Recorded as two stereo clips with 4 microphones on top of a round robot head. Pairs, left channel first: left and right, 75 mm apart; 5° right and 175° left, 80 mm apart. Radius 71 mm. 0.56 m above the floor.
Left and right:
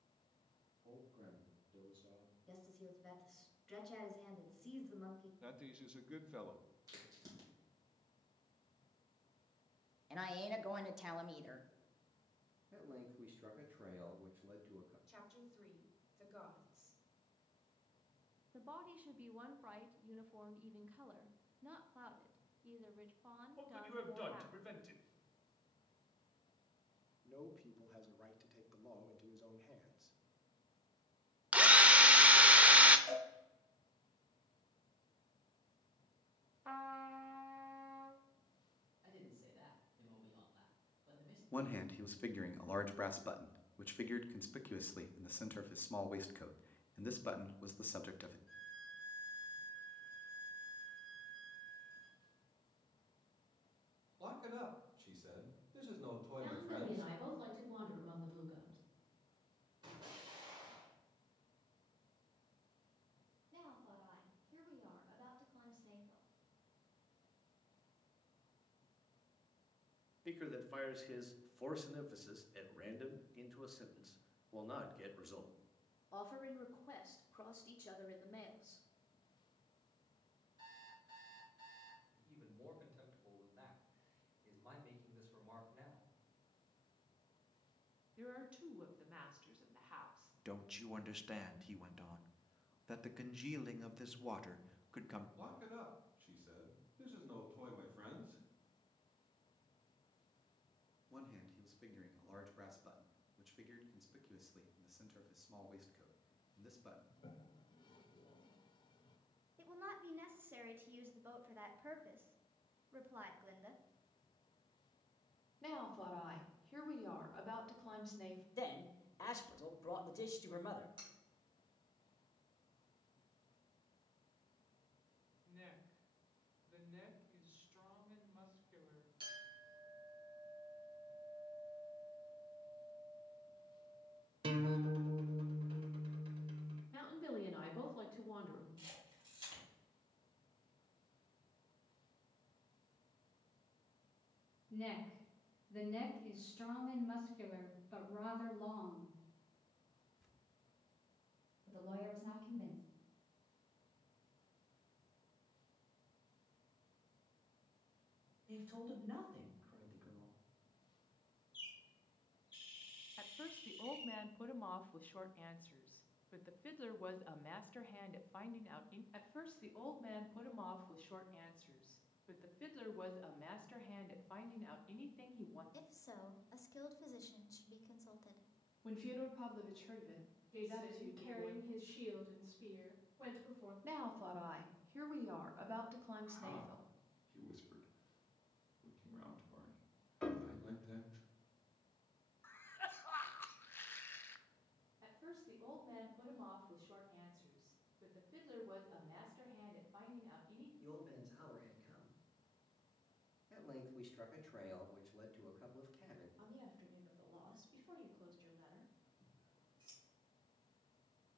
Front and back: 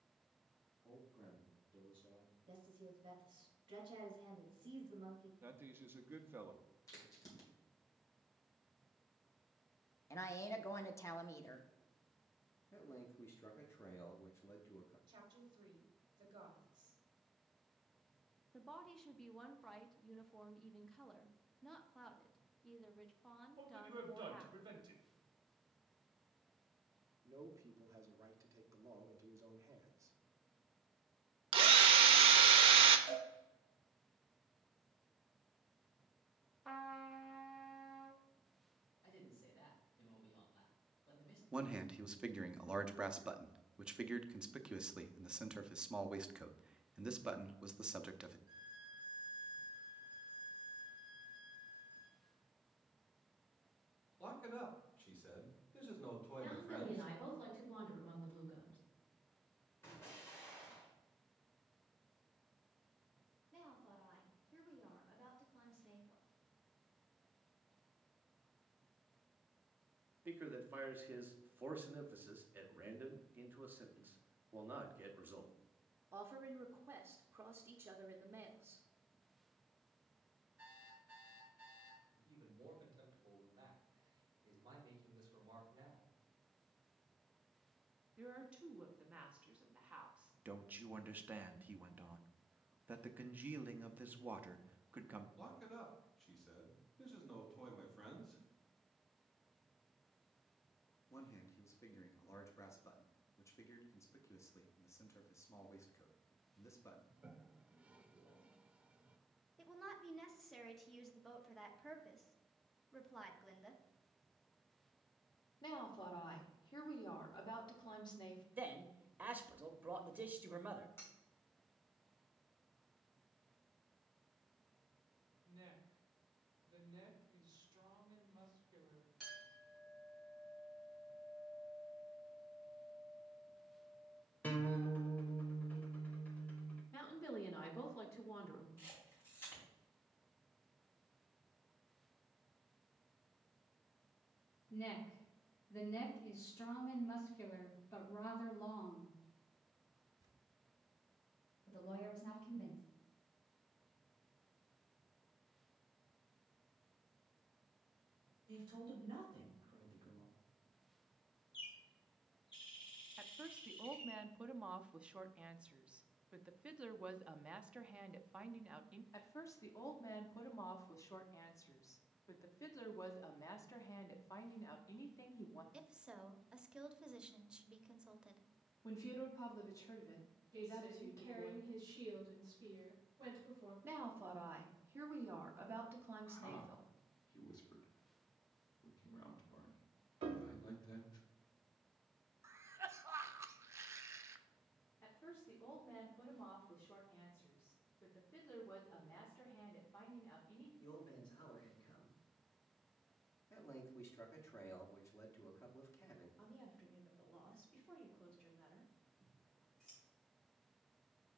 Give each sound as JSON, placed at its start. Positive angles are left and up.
{"t": 0.8, "sound": "a man speaking", "azimuth_deg": -95, "distance_m": 3.0}
{"t": 2.5, "sound": "a woman speaking", "azimuth_deg": 180, "distance_m": 3.0}
{"t": 5.4, "sound": "a man speaking", "azimuth_deg": -155, "distance_m": 0.8}
{"t": 6.9, "sound": "a crack", "azimuth_deg": -50, "distance_m": 1.8}
{"t": 10.1, "sound": "a woman speaking", "azimuth_deg": -10, "distance_m": 0.7}
{"t": 12.7, "sound": "a man speaking", "azimuth_deg": -40, "distance_m": 0.8}
{"t": 15.1, "sound": "a woman speaking", "azimuth_deg": -175, "distance_m": 2.5}
{"t": 18.5, "sound": "a woman speaking", "azimuth_deg": -80, "distance_m": 0.6}
{"t": 23.6, "sound": "a man speaking", "azimuth_deg": 180, "distance_m": 1.9}
{"t": 27.2, "sound": "a man speaking", "azimuth_deg": -175, "distance_m": 1.1}
{"t": 31.5, "sound": "a drill", "azimuth_deg": -165, "distance_m": 0.5}
{"t": 33.1, "sound": "a cowbell", "azimuth_deg": -175, "distance_m": 2.5}
{"t": 36.6, "sound": "a trumpet", "azimuth_deg": -90, "distance_m": 1.0}
{"t": 39.0, "sound": "a man speaking", "azimuth_deg": -50, "distance_m": 2.5}
{"t": 41.5, "sound": "a man speaking", "azimuth_deg": 110, "distance_m": 0.6}
{"t": 48.5, "sound": "a violin", "azimuth_deg": 180, "distance_m": 2.5}
{"t": 54.2, "sound": "a man speaking", "azimuth_deg": -75, "distance_m": 1.9}
{"t": 56.4, "sound": "a woman speaking", "azimuth_deg": -80, "distance_m": 3.0}
{"t": 59.8, "sound": "an explosion", "azimuth_deg": -65, "distance_m": 1.6}
{"t": 63.5, "sound": "a woman speaking", "azimuth_deg": -95, "distance_m": 3.0}
{"t": 70.2, "sound": "a man speaking", "azimuth_deg": -170, "distance_m": 1.1}
{"t": 76.1, "sound": "a woman speaking", "azimuth_deg": 140, "distance_m": 0.8}
{"t": 80.6, "sound": "an alarm clock", "azimuth_deg": -105, "distance_m": 3.5}
{"t": 82.1, "sound": "a man speaking", "azimuth_deg": -155, "distance_m": 2.5}
{"t": 88.2, "sound": "a woman speaking", "azimuth_deg": -130, "distance_m": 1.0}
{"t": 90.5, "sound": "a man speaking", "azimuth_deg": -165, "distance_m": 0.7}
{"t": 95.4, "sound": "a man speaking", "azimuth_deg": -85, "distance_m": 1.3}
{"t": 101.1, "sound": "a man speaking", "azimuth_deg": -5, "distance_m": 0.8}
{"t": 107.1, "sound": "a toilet flushing", "azimuth_deg": 100, "distance_m": 0.8}
{"t": 109.6, "sound": "a woman speaking", "azimuth_deg": -90, "distance_m": 0.9}
{"t": 115.6, "sound": "a woman speaking", "azimuth_deg": 0, "distance_m": 1.4}
{"t": 118.6, "sound": "a man speaking", "azimuth_deg": 115, "distance_m": 0.9}
{"t": 121.0, "sound": "cutlery clinking", "azimuth_deg": -70, "distance_m": 2.5}
{"t": 125.4, "sound": "a woman speaking", "azimuth_deg": -160, "distance_m": 2.0}
{"t": 129.2, "sound": "a clink", "azimuth_deg": -90, "distance_m": 2.0}
{"t": 134.4, "sound": "a guitar", "azimuth_deg": -80, "distance_m": 0.5}
{"t": 136.9, "sound": "a woman speaking", "azimuth_deg": 30, "distance_m": 1.3}
{"t": 138.8, "sound": "a camera shutter", "azimuth_deg": -70, "distance_m": 3.5}
{"t": 144.7, "sound": "a woman speaking", "azimuth_deg": 20, "distance_m": 1.3}
{"t": 150.2, "sound": "tearing paper", "azimuth_deg": -175, "distance_m": 1.5}
{"t": 151.7, "sound": "a woman speaking", "azimuth_deg": -45, "distance_m": 3.0}
{"t": 158.5, "sound": "a man speaking", "azimuth_deg": -155, "distance_m": 3.0}
{"t": 161.5, "sound": "a bird", "azimuth_deg": -25, "distance_m": 2.5}
{"t": 163.2, "sound": "a woman speaking", "azimuth_deg": 120, "distance_m": 0.6}
{"t": 169.1, "sound": "a woman speaking", "azimuth_deg": 20, "distance_m": 0.9}
{"t": 175.7, "sound": "a woman speaking", "azimuth_deg": 100, "distance_m": 0.8}
{"t": 178.8, "sound": "a woman speaking", "azimuth_deg": 5, "distance_m": 1.3}
{"t": 180.5, "sound": "a woman speaking", "azimuth_deg": -140, "distance_m": 3.5}
{"t": 183.8, "sound": "a woman speaking", "azimuth_deg": -135, "distance_m": 1.3}
{"t": 186.3, "sound": "a man speaking", "azimuth_deg": 0, "distance_m": 1.7}
{"t": 190.2, "sound": "a piano", "azimuth_deg": 170, "distance_m": 0.7}
{"t": 192.4, "sound": "a cough", "azimuth_deg": 140, "distance_m": 0.8}
{"t": 195.0, "sound": "a woman speaking", "azimuth_deg": -60, "distance_m": 1.3}
{"t": 200.8, "sound": "a man speaking", "azimuth_deg": -5, "distance_m": 2.5}
{"t": 203.5, "sound": "a man speaking", "azimuth_deg": 5, "distance_m": 1.5}
{"t": 206.4, "sound": "a woman speaking", "azimuth_deg": -80, "distance_m": 1.7}
{"t": 209.2, "sound": "scissors", "azimuth_deg": -90, "distance_m": 2.5}